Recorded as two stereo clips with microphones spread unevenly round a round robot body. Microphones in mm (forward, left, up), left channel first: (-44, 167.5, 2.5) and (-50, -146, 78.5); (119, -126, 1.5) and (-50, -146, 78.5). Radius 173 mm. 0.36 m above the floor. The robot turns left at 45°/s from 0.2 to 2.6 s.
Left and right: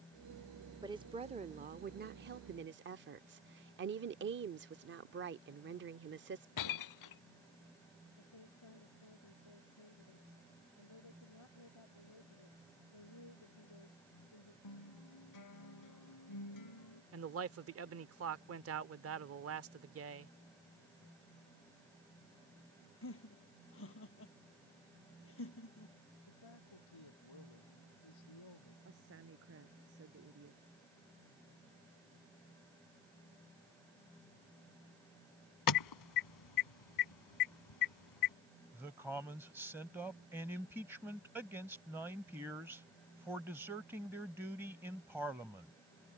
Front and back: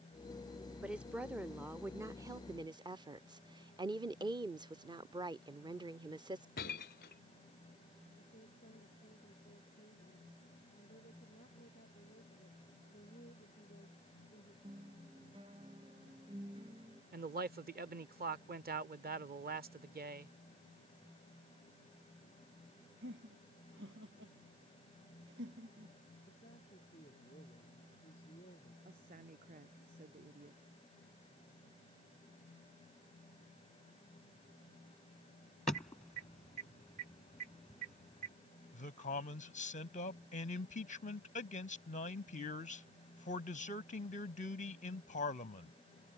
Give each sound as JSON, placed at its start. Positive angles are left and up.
{"t": 0.8, "sound": "a woman speaking", "azimuth_deg": 5}
{"t": 6.6, "sound": "breaking glass", "azimuth_deg": 55}
{"t": 8.2, "sound": "a woman speaking", "azimuth_deg": 65}
{"t": 14.6, "sound": "a guitar", "azimuth_deg": 110}
{"t": 17.1, "sound": "a man speaking", "azimuth_deg": -135}
{"t": 23.0, "sound": "laughter", "azimuth_deg": 135}
{"t": 26.3, "sound": "a man speaking", "azimuth_deg": 70}
{"t": 28.9, "sound": "a woman speaking", "azimuth_deg": -140}
{"t": 35.7, "sound": "an alarm", "azimuth_deg": 90}
{"t": 38.7, "sound": "a man speaking", "azimuth_deg": 0}